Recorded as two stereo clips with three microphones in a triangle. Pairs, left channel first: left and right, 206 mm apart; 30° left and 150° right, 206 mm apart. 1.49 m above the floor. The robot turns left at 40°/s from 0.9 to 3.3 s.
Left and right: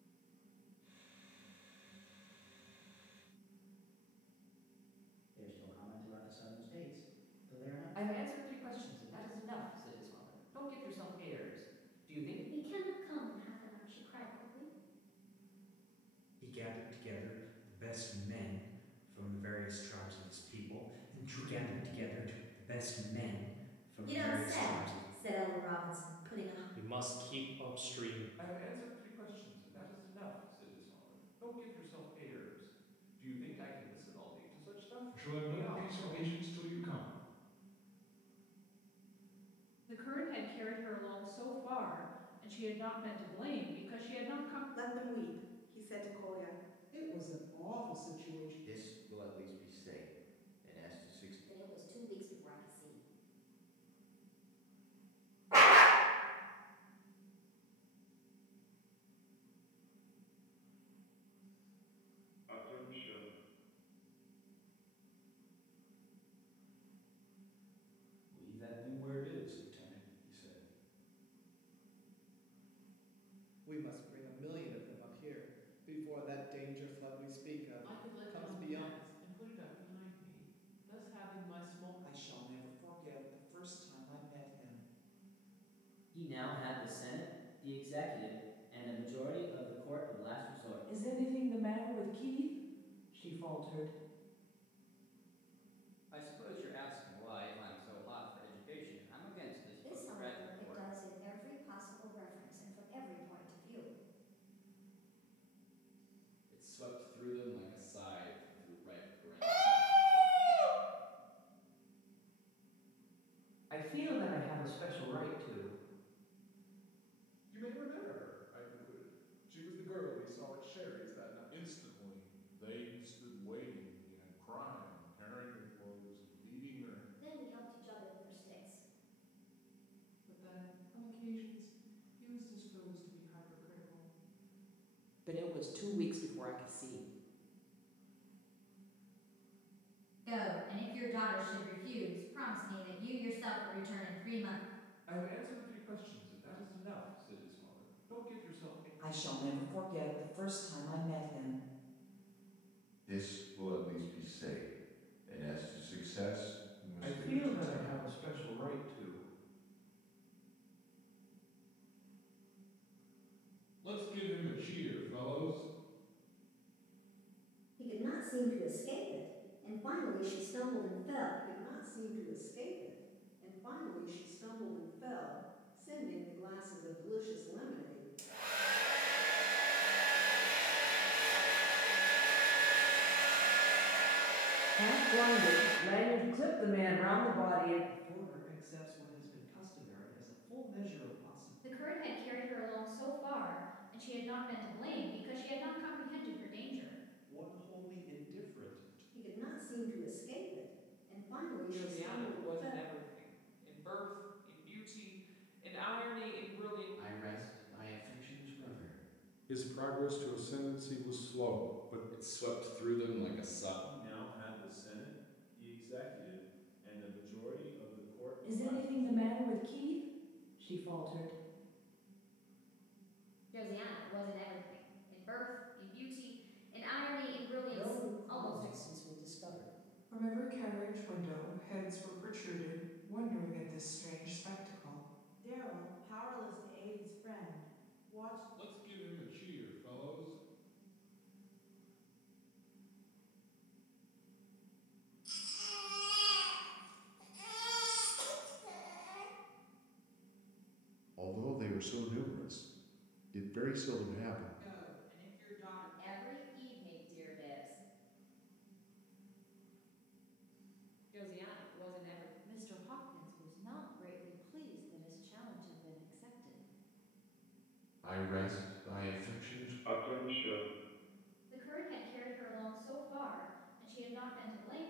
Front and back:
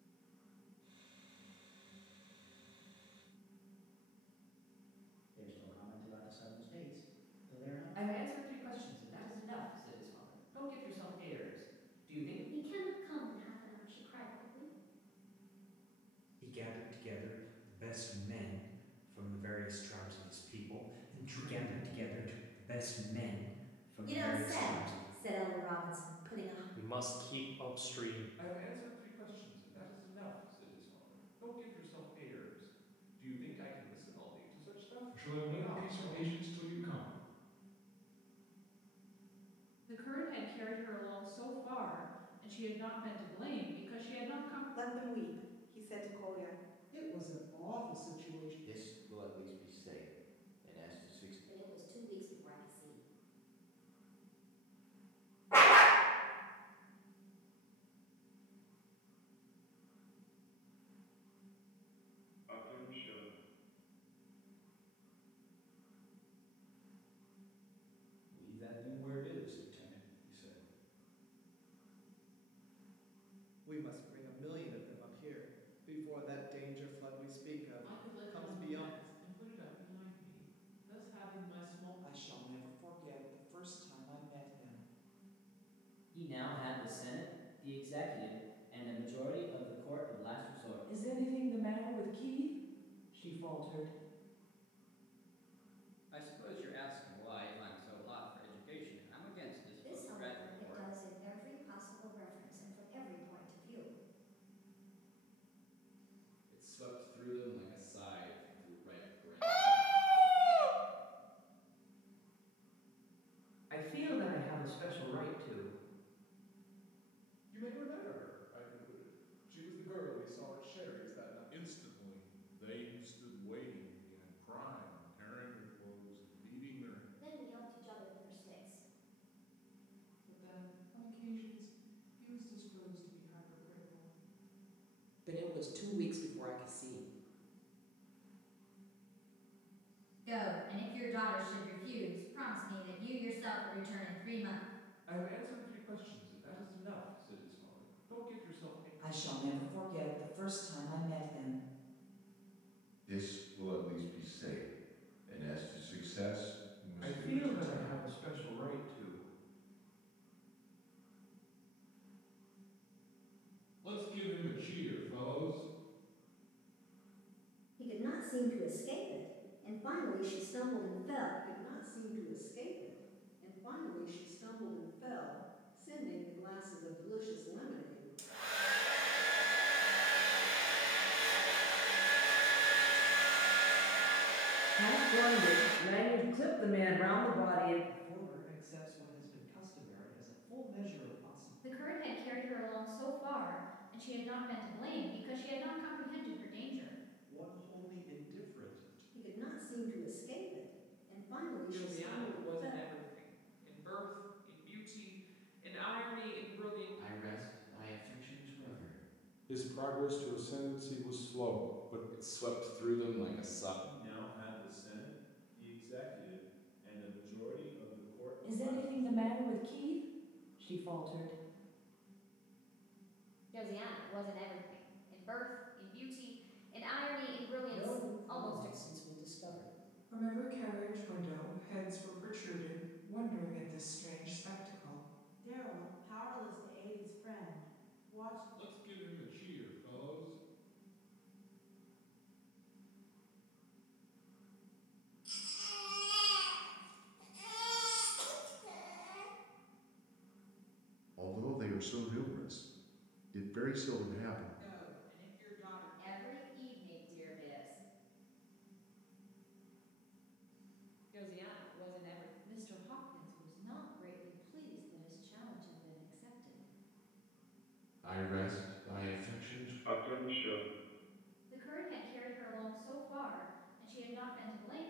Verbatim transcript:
There's no comment about the southern states. So there I've answered three questions, and that is enough, said his father. Don't give yourself airs. Do you think? We cannot come in half an hour, she cried quickly. He gathered together the best men from the various tribes of his people, and gathered together the best men from the various tribes. Said Elder Robinson, putting on. We must keep upstream. I have answered three questions, and that is enough, said his father. Don't give yourself airs. Do you think I can listen all day to such stuff? Shall I wait these relations till you come? The current had carried her along so far, and she had not been to blame because she had not come. Let them weep, he said to Kolya. It was an awful situation. This will at least be safe, and as to six. And it was two weeks before I could see. Leave that thing where it is, Lieutenant, he said. We must bring a million of them up here before that danger flood we speak of comes beyond. And put it up behind me, thus having my small. I shall never forget the first time I met him. He now had the Senate, the Executive, and a majority of the Court of Last Resort. Is anything the matter with Keith? She faltered. I suppose you're asking why, if I'm so hot for education, I'm against this. This, however, it does in every possible reference and from every point of view. It swept through them like a scythe through ripe grain. I feel that I have a special right to. You may remember her, I concluded. She was the girl we saw at Sherry's that night. Instantly, they stood waiting behind crying, tearing their clothes, beating their. Then we helped each other with their sticks. But then, on occasions, he was disposed to be hypercritical. But it was two weeks before I could see. Go, and if your daughter should refuse, promise me that you yourself will return in three months. I have answered three questions, and that is enough, said his father. Don't give yourself a. I shall never forget the first time I met him. This will at least be safe, and as to success, we must I feel that I have a special right to. Let's give him a cheer, fellows. He could not seem to escape it, and finally she stumbled and fell. He could not seem to escape it, and finally she stumbled and fell, sending the glasses of delicious lemonade. Half blinded, Maynard clipped the man round the body and the former accepts what has been customary as a full measure of possibility. The current had carried her along so far, and she had not been to blame because she had not comprehended her danger. One wholly indifferent. He could not seem to escape it, and finally she stumbled was in everything. In birth, in beauty, in irony, in brilliance. I rest my affections for her. His progress to ascendancy was slow, but it swept through them like a scythe. He now had the Senate, the Executive, and the majority of the Court. Is anything the matter with Keith? She faltered. Josiana was in everything. In birth, in beauty, in irony, in brilliance, no, almost since we discovered. From every carriage window, heads were protruded, wondering at this strange spectacle. Darrow, powerless to aid his friend, watched. Let's give him a cheer, fellows. Although they are so numerous, it very seldom happened. No, and if your daughter every evening, dear Miss. Josiana was in everything. Mister Hawkins was not greatly pleased that his challenge had been accepted. I rest my affections. Attention. The current had carried her along so far, and she had not been to blame.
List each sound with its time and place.
5.3 s a man speaking: 50° left, 1.5 m
8.0 s a man speaking: 170° right, 1.5 m
12.5 s a woman speaking: 60° left, 1.7 m
16.4 s a man speaking: 105° right, 1.0 m
21.4 s a man speaking: 65° left, 0.6 m
24.1 s a woman speaking: 110° right, 1.0 m
26.8 s a man speaking: 45° right, 0.6 m
28.4 s a man speaking: 10° left, 1.3 m
35.1 s a man speaking: 155° right, 1.2 m
39.9 s a woman speaking: 30° left, 1.4 m
44.8 s a woman speaking: 80° left, 0.8 m
46.9 s a woman speaking: 50° left, 1.4 m
48.6 s a man speaking: 90° right, 0.8 m
51.5 s a woman speaking: 120° right, 1.4 m
55.5 s a dog barking: 35° right, 0.9 m
62.5 s a man speaking: 65° left, 0.7 m
68.3 s a man speaking: 20° left, 1.8 m
73.7 s a woman speaking: 130° right, 0.6 m
77.8 s a woman speaking: 145° right, 1.5 m
82.0 s a woman speaking: 90° right, 0.8 m
86.1 s a man speaking: 75° left, 1.3 m
90.9 s a woman speaking: 15° left, 1.6 m
96.1 s a man speaking: 15° left, 0.6 m
99.8 s a woman speaking: 155° right, 1.7 m
106.5 s a man speaking: 145° right, 1.0 m
109.4 s a scream: 55° right, 0.5 m
113.7 s a man speaking: 20° left, 1.2 m
117.5 s a man speaking: 75° left, 1.2 m
121.5 s a man speaking: 25° left, 0.6 m
127.2 s a woman speaking: 100° left, 0.7 m
130.3 s a woman speaking: 60° left, 1.9 m
135.3 s a woman speaking: 175° right, 0.7 m
140.3 s a woman speaking: 165° right, 1.8 m
145.1 s a man speaking: 140° right, 1.5 m
149.0 s a woman speaking: 170° right, 1.2 m
153.1 s a man speaking: 170° right, 1.4 m
157.0 s a man speaking: 30° left, 1.5 m
163.8 s a man speaking: 85° left, 1.1 m
167.8 s a woman speaking: 35° left, 1.0 m
171.4 s a woman speaking: 15° right, 0.7 m
178.2 s a hair dryer: 140° right, 0.5 m
184.8 s a woman speaking: 15° left, 0.5 m
187.9 s a man speaking: 105° right, 1.4 m
191.6 s a woman speaking: 55° left, 1.2 m
197.3 s a man speaking: 145° right, 0.9 m
199.1 s a woman speaking: 40° left, 1.5 m
201.7 s a woman speaking: 30° left, 0.9 m
207.0 s a man speaking: 60° left, 2.0 m
209.5 s a man speaking: 85° left, 0.6 m
212.1 s a man speaking: 100° left, 0.7 m
213.8 s a man speaking: 15° left, 1.9 m
218.4 s a woman speaking: 85° right, 1.0 m
223.5 s a woman speaking: 95° left, 0.5 m
227.7 s a man speaking: 15° right, 0.9 m
230.1 s a woman speaking: 15° left, 1.9 m
235.4 s a woman speaking: 30° left, 2.0 m
238.6 s a man speaking: 30° left, 1.0 m
245.2 s a baby crying: 50° left, 0.6 m
251.2 s a man speaking: 140° right, 0.5 m
254.6 s a woman speaking: 15° left, 1.9 m
256.0 s a woman speaking: 145° right, 1.4 m
261.1 s a woman speaking: 60° left, 0.6 m
262.4 s a woman speaking: 170° right, 0.6 m
268.0 s a man speaking: 170° right, 1.1 m
269.9 s a man speaking: 35° left, 0.7 m
271.5 s a woman speaking: 60° left, 1.1 m